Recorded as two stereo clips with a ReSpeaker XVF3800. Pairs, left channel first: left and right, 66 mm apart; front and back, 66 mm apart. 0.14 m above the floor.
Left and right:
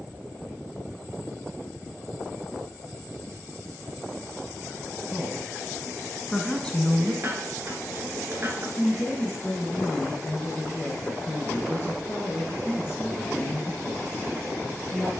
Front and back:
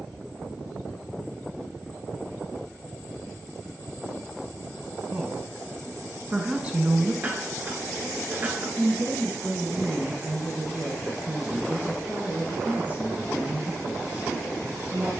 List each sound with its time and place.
5.1 s a woman speaking: 150° left, 1.1 m
7.2 s dishes clattering: 130° right, 1.2 m
8.8 s a woman speaking: 125° left, 1.5 m